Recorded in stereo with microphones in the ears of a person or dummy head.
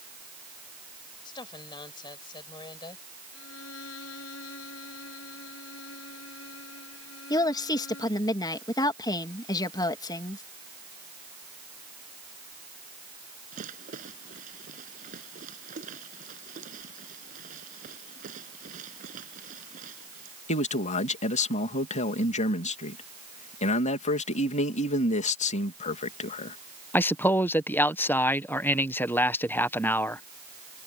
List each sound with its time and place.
1.2 s a woman speaking: 25° left (ahead or behind)
3.3 s a violin: 80° left
7.3 s a woman speaking: 20° left (ahead or behind)
13.5 s a rattle: 50° right (ahead or behind)
20.5 s a man speaking: 40° left (ahead or behind)
26.9 s a man speaking: 10° left (ahead or behind)